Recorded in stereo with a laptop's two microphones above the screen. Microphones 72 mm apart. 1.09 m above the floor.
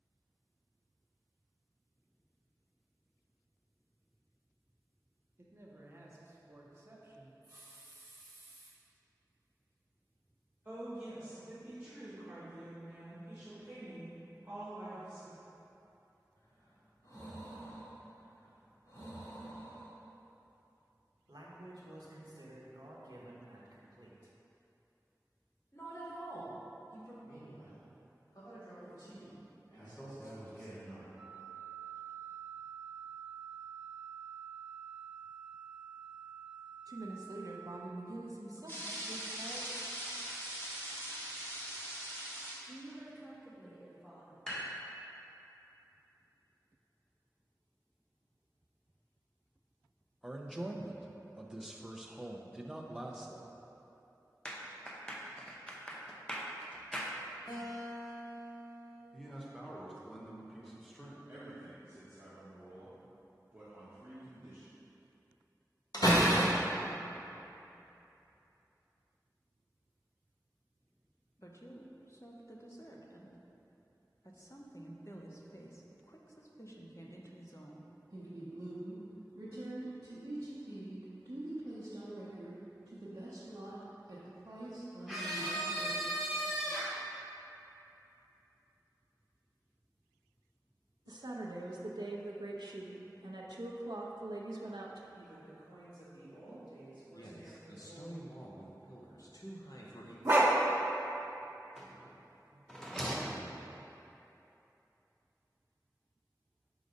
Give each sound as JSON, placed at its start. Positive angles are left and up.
{"t": 5.4, "sound": "a man speaking", "side_deg": -35, "distance_m": 0.6}
{"t": 7.4, "sound": "a hiss", "side_deg": -35, "distance_m": 0.8}
{"t": 10.7, "sound": "a woman speaking", "side_deg": -25, "distance_m": 1.6}
{"t": 16.4, "sound": "breathing", "side_deg": 55, "distance_m": 1.6}
{"t": 21.3, "sound": "a man speaking", "side_deg": -60, "distance_m": 1.0}
{"t": 25.7, "sound": "a woman speaking", "side_deg": 40, "distance_m": 1.0}
{"t": 27.2, "sound": "a man speaking", "side_deg": 75, "distance_m": 1.7}
{"t": 29.8, "sound": "a man speaking", "side_deg": 25, "distance_m": 1.2}
{"t": 31.2, "sound": "a flute", "side_deg": -20, "distance_m": 0.5}
{"t": 36.9, "sound": "a woman speaking", "side_deg": -55, "distance_m": 0.6}
{"t": 38.7, "sound": "frying", "side_deg": 30, "distance_m": 1.0}
{"t": 42.6, "sound": "a woman speaking", "side_deg": 0, "distance_m": 1.9}
{"t": 44.5, "sound": "dishes clattering", "side_deg": 10, "distance_m": 1.8}
{"t": 50.2, "sound": "a man speaking", "side_deg": -10, "distance_m": 0.6}
{"t": 54.5, "sound": "a clap", "side_deg": 15, "distance_m": 0.6}
{"t": 57.5, "sound": "a guitar", "side_deg": 70, "distance_m": 1.2}
{"t": 59.1, "sound": "a man speaking", "side_deg": 5, "distance_m": 0.7}
{"t": 61.3, "sound": "a man speaking", "side_deg": -30, "distance_m": 1.2}
{"t": 65.9, "sound": "a door slam", "side_deg": 60, "distance_m": 0.9}
{"t": 71.4, "sound": "a woman speaking", "side_deg": 40, "distance_m": 0.6}
{"t": 78.1, "sound": "a woman speaking", "side_deg": -55, "distance_m": 0.9}
{"t": 85.1, "sound": "a scream", "side_deg": 0, "distance_m": 0.7}
{"t": 91.1, "sound": "a woman speaking", "side_deg": -80, "distance_m": 0.6}
{"t": 95.1, "sound": "a woman speaking", "side_deg": 75, "distance_m": 1.6}
{"t": 97.2, "sound": "a man speaking", "side_deg": 55, "distance_m": 0.6}
{"t": 100.2, "sound": "a dog barking", "side_deg": -30, "distance_m": 0.7}
{"t": 101.8, "sound": "a rattle", "side_deg": 10, "distance_m": 0.5}